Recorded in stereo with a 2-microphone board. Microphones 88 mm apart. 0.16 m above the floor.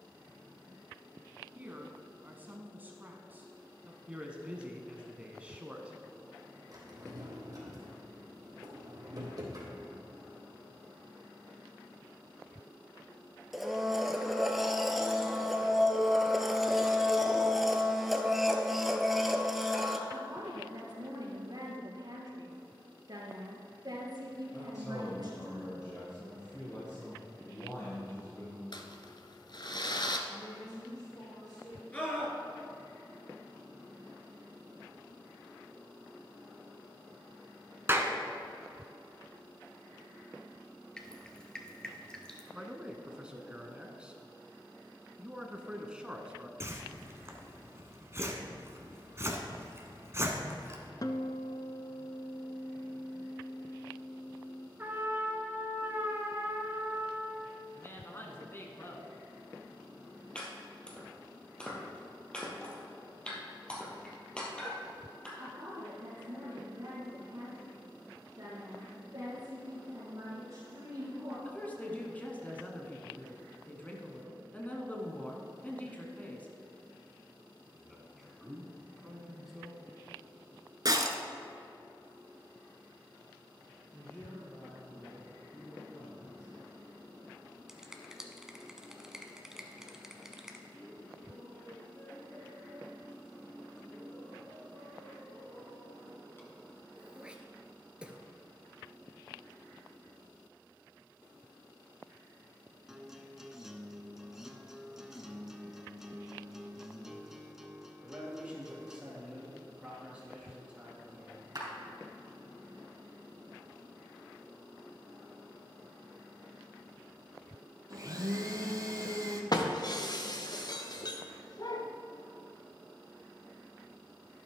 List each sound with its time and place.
1.6 s a woman speaking: 20° right (ahead or behind), 1.2 m
4.1 s a man speaking: 15° right (ahead or behind), 1.0 m
6.7 s a drawer: 45° right (ahead or behind), 3 m
13.5 s a blender: centre (ahead or behind), 1.0 m
20.1 s a woman speaking: 50° right (ahead or behind), 2.5 m
24.5 s a man speaking: 40° left (ahead or behind), 3 m
28.7 s crumpling: 60° left (ahead or behind), 1.0 m
30.3 s a woman speaking: 50° left (ahead or behind), 4 m
31.9 s a scream: 20° left (ahead or behind), 2.5 m
37.9 s a clap: 30° right (ahead or behind), 1.1 m
41.0 s dripping: 10° left (ahead or behind), 1.3 m
42.5 s a man speaking: 10° right (ahead or behind), 1.3 m
46.6 s a whoosh: 35° right (ahead or behind), 1.2 m
51.0 s a guitar: 50° left (ahead or behind), 0.7 m
54.8 s a trumpet: 25° right (ahead or behind), 1.5 m
57.7 s a woman speaking: 30° left (ahead or behind), 1.7 m
60.4 s chopping: 10° left (ahead or behind), 2.5 m
65.4 s a woman speaking: 40° right (ahead or behind), 3.5 m
71.5 s a woman speaking: 20° left (ahead or behind), 1.8 m
77.8 s a man speaking: 5° right (ahead or behind), 1.8 m
80.8 s breaking glass: 50° right (ahead or behind), 1.0 m
83.9 s a man speaking: 30° left (ahead or behind), 3 m
87.7 s a finger snap: 5° right (ahead or behind), 1.0 m
90.7 s laughter: 30° left (ahead or behind), 2 m
97.0 s throat clearing: 10° right (ahead or behind), 1.0 m
102.9 s a guitar: 5° right (ahead or behind), 0.9 m
108.0 s a man speaking: 10° right (ahead or behind), 2.5 m
111.5 s a clap: 55° right (ahead or behind), 3.5 m
117.9 s a blender: 45° right (ahead or behind), 1.2 m
119.5 s breaking glass: 50° left (ahead or behind), 1.5 m